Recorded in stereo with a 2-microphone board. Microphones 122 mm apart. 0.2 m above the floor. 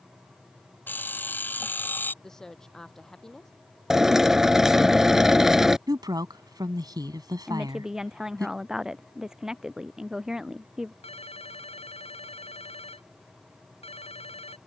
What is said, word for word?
The search after happiness. Who broke from the heat of the fire. And Mitya began telling her all about it, disconnectedly, incoherently. He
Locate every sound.
0.9 s an alarm clock: 15° left (ahead or behind)
2.2 s a woman speaking: 5° left (ahead or behind)
3.9 s a drill: 5° right (ahead or behind)
5.9 s a woman speaking: 35° right (ahead or behind)
7.5 s a woman speaking: 5° right (ahead or behind)
11.0 s a ringtone: 55° left (ahead or behind)